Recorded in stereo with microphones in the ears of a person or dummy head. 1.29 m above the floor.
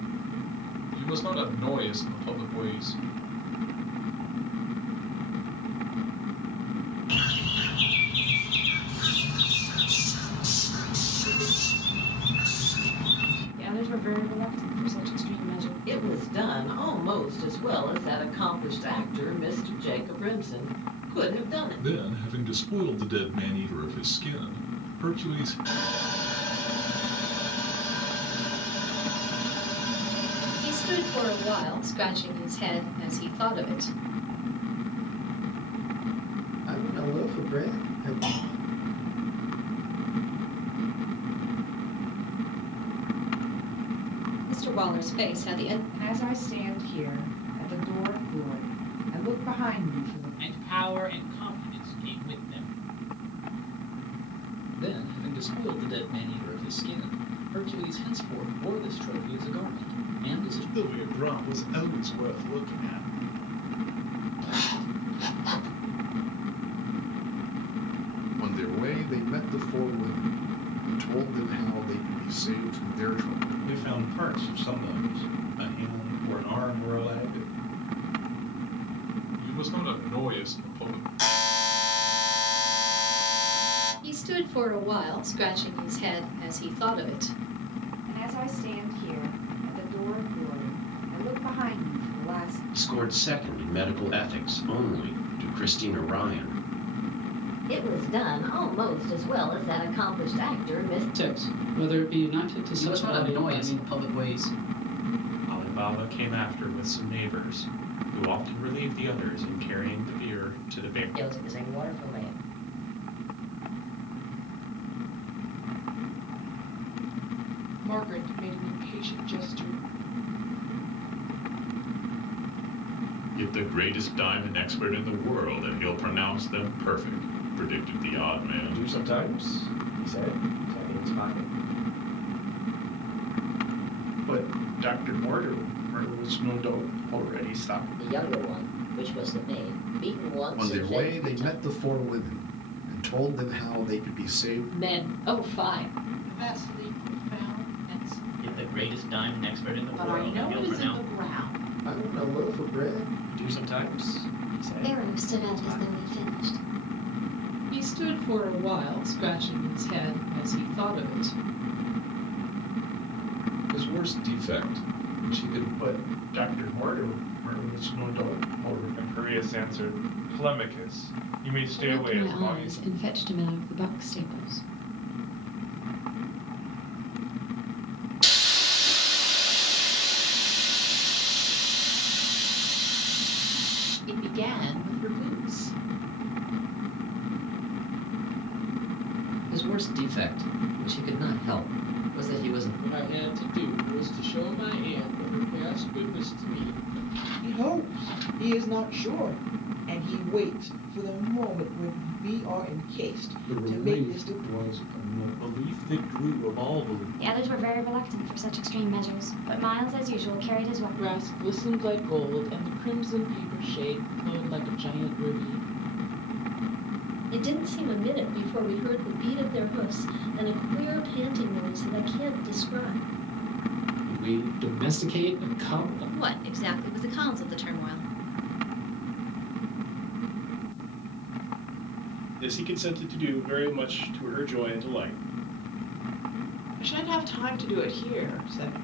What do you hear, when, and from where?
0.9 s a man speaking: 20° left (ahead or behind), 1.0 m
7.1 s a bird: 70° left (ahead or behind), 0.5 m
13.6 s a woman speaking: 55° left (ahead or behind), 1.0 m
15.9 s a woman speaking: 45° left (ahead or behind), 1.1 m
21.8 s a man speaking: 60° right (ahead or behind), 1.4 m
25.6 s sawing: 10° left (ahead or behind), 0.6 m
30.6 s a woman speaking: centre (ahead or behind), 1.3 m
36.7 s a man speaking: centre (ahead or behind), 1.4 m
38.2 s a clunk: 60° left (ahead or behind), 0.8 m
44.5 s a woman speaking: 25° left (ahead or behind), 0.7 m
45.9 s a woman speaking: 15° right (ahead or behind), 0.8 m
50.4 s a man speaking: 5° left (ahead or behind), 1.5 m
54.8 s a man speaking: 25° left (ahead or behind), 1.0 m
60.7 s a man speaking: 70° left (ahead or behind), 0.5 m
64.4 s writing: 35° left (ahead or behind), 0.7 m
68.4 s a man speaking: 45° left (ahead or behind), 0.5 m
73.7 s a man speaking: 70° left (ahead or behind), 1.2 m
79.4 s a man speaking: 10° left (ahead or behind), 1.2 m
81.2 s a buzzer: 50° left (ahead or behind), 0.8 m
84.0 s a woman speaking: 60° right (ahead or behind), 1.0 m
88.1 s a woman speaking: 35° right (ahead or behind), 0.5 m
92.7 s a man speaking: 20° left (ahead or behind), 1.2 m
97.7 s a woman speaking: 35° left (ahead or behind), 0.5 m
101.2 s a man speaking: 35° right (ahead or behind), 0.9 m
102.8 s a man speaking: 80° left, 1.4 m
105.5 s a man speaking: 80° left, 1.0 m
111.2 s a man speaking: 5° left (ahead or behind), 1.3 m
117.8 s a woman speaking: centre (ahead or behind), 1.3 m
123.4 s a man speaking: 80° left, 0.9 m
128.6 s a man speaking: 60° left (ahead or behind), 0.6 m
134.3 s a man speaking: 55° right (ahead or behind), 0.7 m
138.0 s a man speaking: 5° left (ahead or behind), 0.9 m
140.6 s a man speaking: 50° right (ahead or behind), 0.8 m
144.7 s a woman speaking: 20° left (ahead or behind), 0.6 m
146.2 s a man speaking: 5° left (ahead or behind), 1.5 m
148.4 s a man speaking: 5° right (ahead or behind), 1.2 m
150.0 s a woman speaking: 55° right (ahead or behind), 1.1 m
151.8 s a man speaking: 10° right (ahead or behind), 0.7 m
153.3 s a man speaking: 75° left (ahead or behind), 0.8 m
154.8 s a woman speaking: 80° left, 1.3 m
157.7 s a woman speaking: 30° right (ahead or behind), 0.6 m
163.7 s a man speaking: 10° right (ahead or behind), 1.1 m
165.8 s a man speaking: 85° left, 1.3 m
169.0 s a man speaking: 30° right (ahead or behind), 0.8 m
171.8 s a woman speaking: 35° left (ahead or behind), 0.5 m
178.2 s a hiss: centre (ahead or behind), 0.8 m
184.1 s a woman speaking: 45° right (ahead or behind), 0.7 m
189.5 s a man speaking: 50° right (ahead or behind), 0.9 m
192.8 s a woman speaking: 50° left (ahead or behind), 0.9 m
196.1 s footsteps: 10° right (ahead or behind), 1.6 m; by 198.3 s 30° right (ahead or behind), 1.4 m
197.4 s a woman speaking: 15° right (ahead or behind), 0.6 m
203.5 s a man speaking: 20° left (ahead or behind), 0.9 m
205.4 s a man speaking: 60° left (ahead or behind), 0.6 m
207.2 s a woman speaking: 75° right (ahead or behind), 0.6 m
211.0 s a woman speaking: 10° right (ahead or behind), 0.6 m
217.3 s a woman speaking: 30° right (ahead or behind), 1.0 m
224.1 s a man speaking: 40° right (ahead or behind), 0.9 m
226.1 s a woman speaking: 55° left (ahead or behind), 0.5 m
232.4 s a man speaking: 40° right (ahead or behind), 0.7 m
236.8 s a woman speaking: 25° left (ahead or behind), 0.9 m